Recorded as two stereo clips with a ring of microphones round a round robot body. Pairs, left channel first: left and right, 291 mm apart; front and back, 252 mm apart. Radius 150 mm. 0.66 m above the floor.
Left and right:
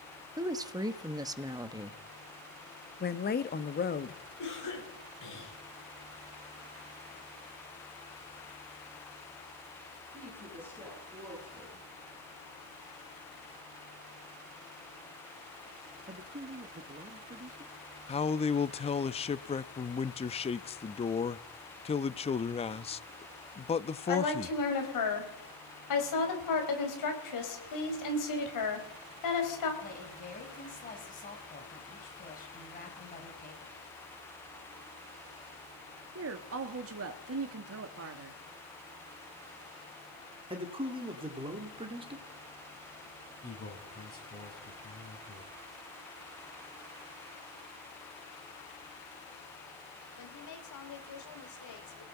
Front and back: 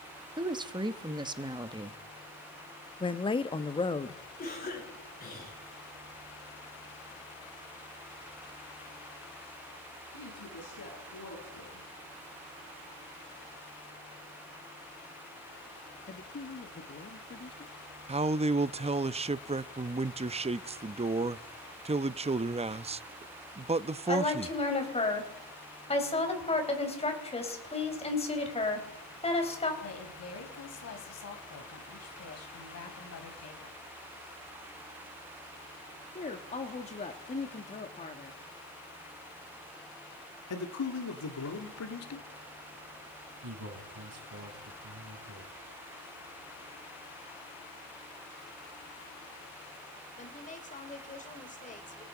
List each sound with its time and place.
0.4 s a woman speaking: 145° right, 1.1 m
3.0 s a woman speaking: 60° left, 0.9 m
4.4 s a cough: 55° left, 9.5 m
10.1 s a woman speaking: 5° left, 8 m
16.1 s a man speaking: 35° right, 1.3 m
18.1 s a man speaking: 140° left, 0.5 m
24.1 s a woman speaking: 65° left, 4.5 m
29.8 s a woman speaking: 25° left, 4 m
36.1 s a woman speaking: 60° right, 1.2 m
40.5 s a man speaking: 20° right, 2 m
43.4 s a man speaking: 150° left, 5 m
50.2 s a woman speaking: 60° left, 2.5 m